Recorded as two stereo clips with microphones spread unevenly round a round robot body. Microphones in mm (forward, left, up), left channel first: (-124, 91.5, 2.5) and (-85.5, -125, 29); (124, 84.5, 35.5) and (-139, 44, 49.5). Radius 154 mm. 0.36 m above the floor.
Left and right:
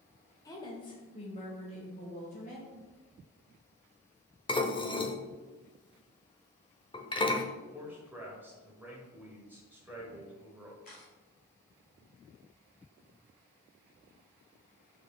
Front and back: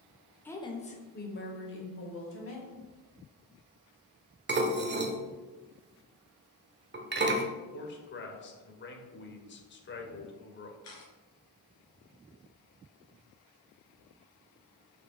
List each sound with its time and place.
0.5 s a woman speaking: 75° left, 1.0 m; by 2.7 s 40° left, 3 m
4.5 s dishes clattering: 150° left, 0.9 m
7.7 s a man speaking: 5° left, 1.1 m
10.8 s a camera shutter: 35° left, 2.5 m